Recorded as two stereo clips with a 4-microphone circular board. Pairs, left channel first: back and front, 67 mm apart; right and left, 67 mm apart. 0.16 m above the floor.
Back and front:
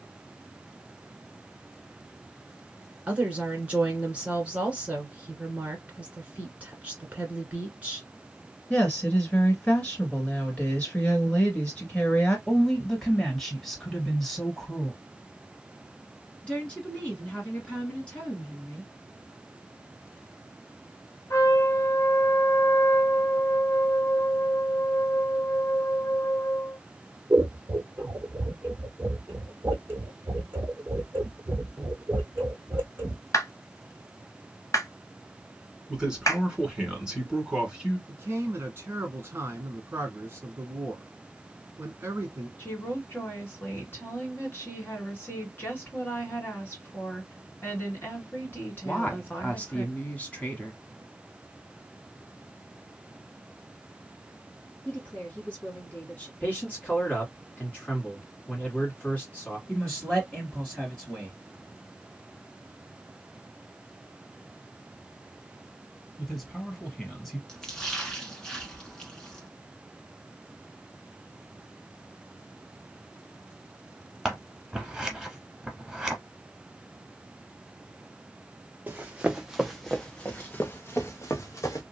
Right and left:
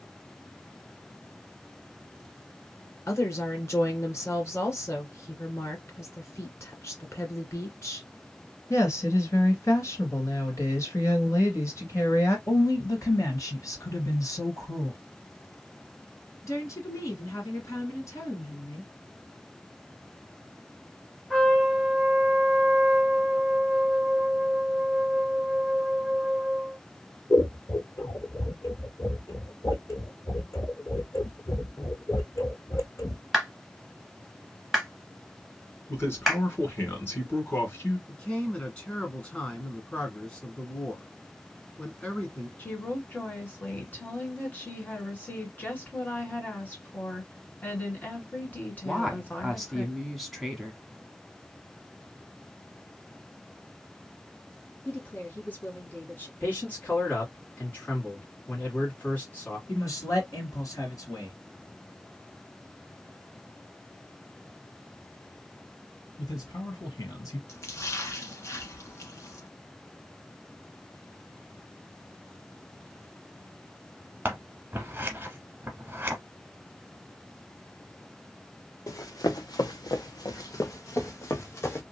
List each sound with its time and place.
3.1 s a woman speaking: 65° right, 1.7 m
8.7 s a woman speaking: 115° right, 1.9 m
12.5 s a woman speaking: 100° right, 2.5 m
16.4 s a woman speaking: 110° right, 2.5 m
21.3 s a trumpet: 170° right, 1.0 m
27.3 s scissors: 55° right, 1.4 m
33.3 s a clap: 175° left, 1.4 m
35.9 s a man speaking: 70° right, 1.8 m
38.1 s a man speaking: 30° right, 1.7 m
42.6 s a woman speaking: 140° right, 2 m
48.9 s a woman speaking: straight behind, 1.1 m
54.9 s a woman speaking: 130° right, 1.8 m
56.4 s a man speaking: 135° right, 1.8 m
59.7 s a man speaking: 110° right, 2 m
66.2 s a man speaking: 100° right, 2.5 m
67.5 s a splash: 100° right, 1.1 m
74.2 s scissors: 75° left, 1.0 m
78.9 s running footsteps: 60° right, 0.9 m; by 81.8 s 140° right, 1.4 m